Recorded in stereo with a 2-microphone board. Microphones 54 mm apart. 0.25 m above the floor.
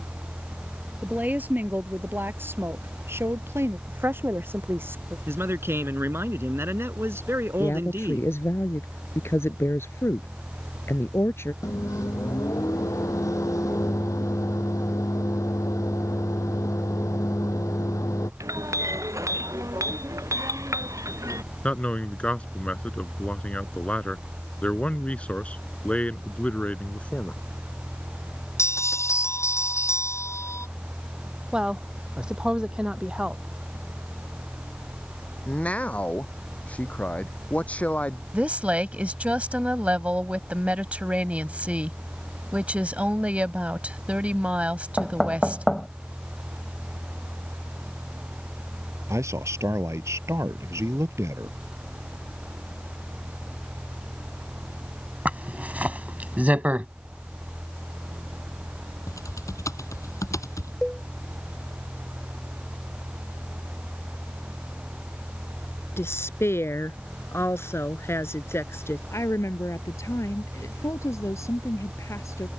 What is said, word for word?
The blaze mingled with the black smoke, showed plainly the fresh weather simply... His mother came and reminded him that Annette was very old indeed. The apple tree is valued because it bears fruit, and the orchard... Not knowing the gospel method of blotting out the latter, their one resource lay in obliterating the former. Well, I suppose it cannot be helped. Now, she cried, what shall I... This lake is just on a level with the Mediterranean Sea, which is only about thirty miles to the west. I saw Starlight start as he looked at her. Zipper. Despair also has its exit. I remember at the time, it felt as though something had passed over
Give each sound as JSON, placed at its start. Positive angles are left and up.
{"t": 1.0, "sound": "a woman speaking", "side_deg": -30}
{"t": 3.9, "sound": "a woman speaking", "side_deg": -45}
{"t": 5.3, "sound": "a man speaking", "side_deg": -50}
{"t": 7.6, "sound": "a woman speaking", "side_deg": 50}
{"t": 11.6, "sound": "a microwave", "side_deg": 75}
{"t": 18.4, "sound": "a clink", "side_deg": -80}
{"t": 21.6, "sound": "a man speaking", "side_deg": 25}
{"t": 28.6, "sound": "a bell", "side_deg": 60}
{"t": 31.5, "sound": "a woman speaking", "side_deg": -15}
{"t": 35.5, "sound": "a man speaking", "side_deg": 25}
{"t": 38.3, "sound": "a woman speaking", "side_deg": -25}
{"t": 45.0, "sound": "knocking", "side_deg": 5}
{"t": 49.1, "sound": "a man speaking", "side_deg": -65}
{"t": 55.2, "sound": "a zipper", "side_deg": -30}
{"t": 59.1, "sound": "typing on a keyboard", "side_deg": 80}
{"t": 60.8, "sound": "a cowbell", "side_deg": 0}
{"t": 66.0, "sound": "a woman speaking", "side_deg": 50}
{"t": 69.1, "sound": "a woman speaking", "side_deg": 65}